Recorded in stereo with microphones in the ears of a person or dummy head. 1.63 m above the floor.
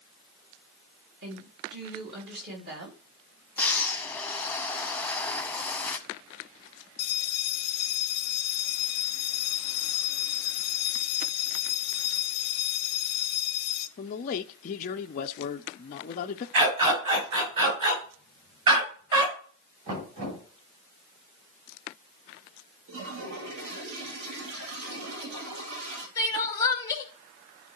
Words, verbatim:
And do you understand them? From the lake, he journeyed westward, not without a difficulty.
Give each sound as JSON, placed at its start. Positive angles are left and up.
{"t": 1.2, "sound": "a woman speaking", "side_deg": -60, "distance_m": 4.0}
{"t": 3.6, "sound": "breathing", "side_deg": 10, "distance_m": 0.7}
{"t": 7.0, "sound": "a bell", "side_deg": 35, "distance_m": 1.8}
{"t": 14.0, "sound": "a man speaking", "side_deg": 45, "distance_m": 0.5}
{"t": 16.6, "sound": "a dog barking", "side_deg": -35, "distance_m": 4.5}
{"t": 19.9, "sound": "knocking", "side_deg": -45, "distance_m": 6.5}
{"t": 22.9, "sound": "a toilet flushing", "side_deg": -75, "distance_m": 3.0}
{"t": 26.2, "sound": "crying", "side_deg": 15, "distance_m": 2.5}